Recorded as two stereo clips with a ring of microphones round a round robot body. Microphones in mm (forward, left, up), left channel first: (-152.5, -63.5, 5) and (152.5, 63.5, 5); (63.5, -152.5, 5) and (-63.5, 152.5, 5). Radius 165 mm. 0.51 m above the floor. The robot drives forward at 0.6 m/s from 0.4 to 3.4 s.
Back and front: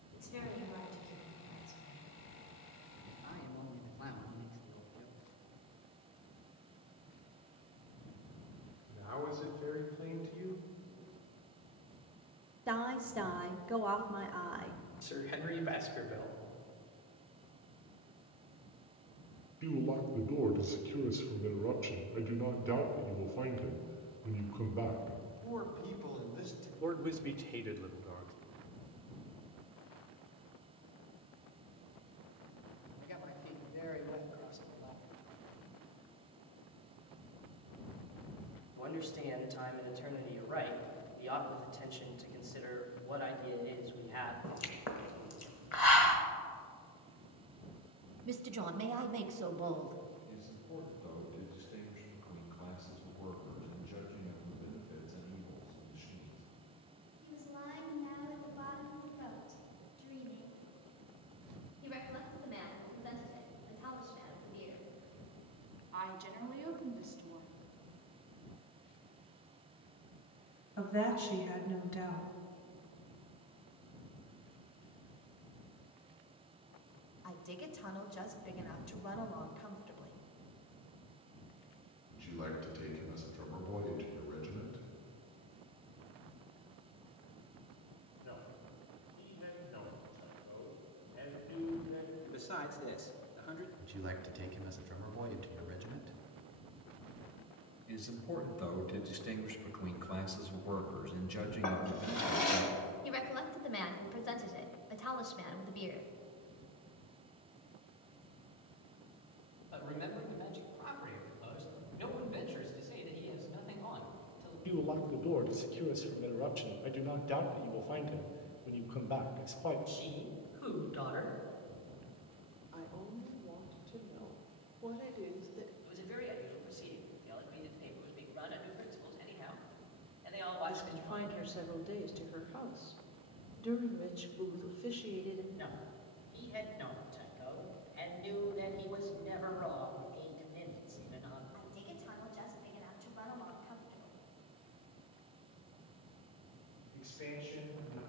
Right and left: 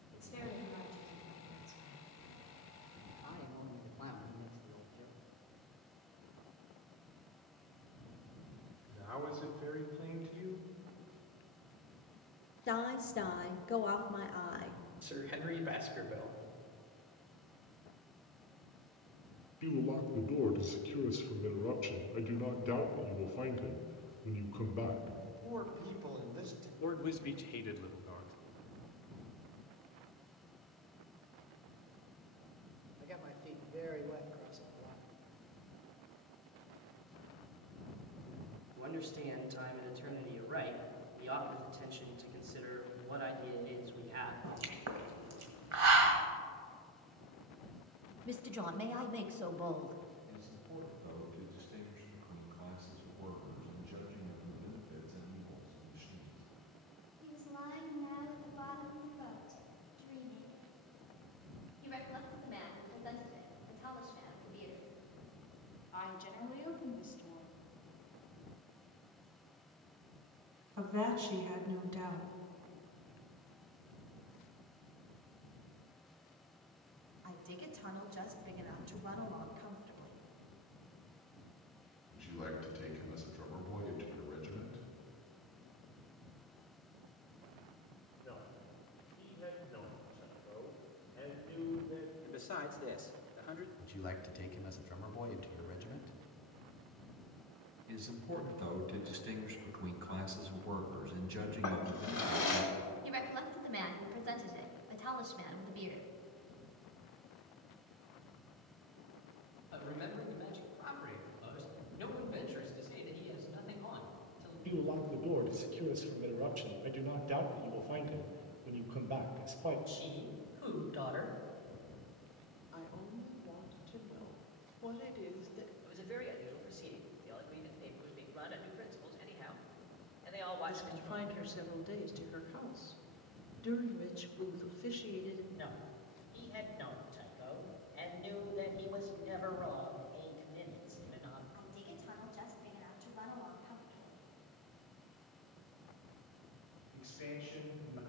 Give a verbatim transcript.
It's very hard to keep my hands clean. I am only the clown who makes the old jokes. Now is it very plain to you? Die, Stye, go off my eye. Sir Henry Baskerville. You will lock the door to secure us from interruption. I do not doubt that you will find him when you come back. Poor people in this... Lord Wisbeach hated little dogs. I got my feet very wet across the block. To understand time and eternity aright, we ought with attention to consider what idea it is we have. Mister John, may I make so bold? It is important, though, to distinguish between classes of workers and judging of the benefits and evils of machines. He was lying down at the bottom of the boat, dreaming. He recollected the man who presented him, the tallish man with the beard. I generally opened this door. Of that she had no doubt. I dig a tunnel just big enough to run along comfortably. Would you like to take him as a drummer boy into your regiment? No. He had no child, and knew that... Besides this, the hundred... Would you like to take him as a drummer boy into your regiment? It is important, though, to distinguish between classes of workers and judging of the benefits. He recollected the man who presented it, a tallish man with a beard. Uh, remembering the magic property of the clothes, no one ventures to say that he has nothing on. Till... You will lock the door to secure us from interruption. I do not doubt that you will find him when you come back. It's quite... She? Who, daughter? I only want to know what it is that... It was a very unusual proceeding. The Alexandrian paper was being run under principles anyhow. And they all watched... This confined her several days to her house, during which Booth officiated... No. He had known Tycho, and knew that he was never wrong eight minutes in an honor. I dig a tunnel just big enough to run along comfortably. Expansion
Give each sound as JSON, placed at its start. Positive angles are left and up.
{"t": 0.1, "sound": "a woman speaking", "azimuth_deg": -135, "distance_m": 2.5}
{"t": 3.2, "sound": "a man speaking", "azimuth_deg": -125, "distance_m": 1.4}
{"t": 8.9, "sound": "a man speaking", "azimuth_deg": -165, "distance_m": 1.6}
{"t": 12.7, "sound": "a woman speaking", "azimuth_deg": -60, "distance_m": 0.9}
{"t": 15.0, "sound": "a man speaking", "azimuth_deg": -165, "distance_m": 1.9}
{"t": 19.6, "sound": "a man speaking", "azimuth_deg": -80, "distance_m": 1.6}
{"t": 25.2, "sound": "a man speaking", "azimuth_deg": -170, "distance_m": 2.0}
{"t": 26.8, "sound": "a man speaking", "azimuth_deg": -75, "distance_m": 0.9}
{"t": 33.0, "sound": "a man speaking", "azimuth_deg": -160, "distance_m": 1.3}
{"t": 38.8, "sound": "a man speaking", "azimuth_deg": 155, "distance_m": 1.4}
{"t": 44.4, "sound": "a pop", "azimuth_deg": 160, "distance_m": 1.4}
{"t": 48.2, "sound": "a woman speaking", "azimuth_deg": 40, "distance_m": 0.6}
{"t": 50.3, "sound": "a man speaking", "azimuth_deg": 170, "distance_m": 1.7}
{"t": 57.2, "sound": "a woman speaking", "azimuth_deg": -145, "distance_m": 3.0}
{"t": 61.8, "sound": "a woman speaking", "azimuth_deg": -130, "distance_m": 1.9}
{"t": 65.9, "sound": "a woman speaking", "azimuth_deg": -20, "distance_m": 1.3}
{"t": 70.8, "sound": "a woman speaking", "azimuth_deg": 155, "distance_m": 2.0}
{"t": 77.2, "sound": "a woman speaking", "azimuth_deg": 165, "distance_m": 1.8}
{"t": 82.1, "sound": "a man speaking", "azimuth_deg": -135, "distance_m": 3.0}
{"t": 88.2, "sound": "a man speaking", "azimuth_deg": -150, "distance_m": 1.4}
{"t": 92.2, "sound": "a man speaking", "azimuth_deg": -105, "distance_m": 1.1}
{"t": 93.8, "sound": "a man speaking", "azimuth_deg": -15, "distance_m": 1.0}
{"t": 97.9, "sound": "a man speaking", "azimuth_deg": 160, "distance_m": 1.9}
{"t": 101.6, "sound": "a drawer", "azimuth_deg": -120, "distance_m": 2.0}
{"t": 103.0, "sound": "a woman speaking", "azimuth_deg": 160, "distance_m": 1.7}
{"t": 109.7, "sound": "a man speaking", "azimuth_deg": -115, "distance_m": 3.5}
{"t": 114.7, "sound": "a man speaking", "azimuth_deg": 175, "distance_m": 1.5}
{"t": 119.9, "sound": "a woman speaking", "azimuth_deg": -120, "distance_m": 2.5}
{"t": 122.7, "sound": "a woman speaking", "azimuth_deg": -90, "distance_m": 1.3}
{"t": 125.8, "sound": "a man speaking", "azimuth_deg": -155, "distance_m": 2.5}
{"t": 130.7, "sound": "a woman speaking", "azimuth_deg": -95, "distance_m": 1.3}
{"t": 135.5, "sound": "a man speaking", "azimuth_deg": -120, "distance_m": 2.0}
{"t": 141.5, "sound": "a woman speaking", "azimuth_deg": -110, "distance_m": 3.0}
{"t": 146.9, "sound": "a man speaking", "azimuth_deg": -110, "distance_m": 2.5}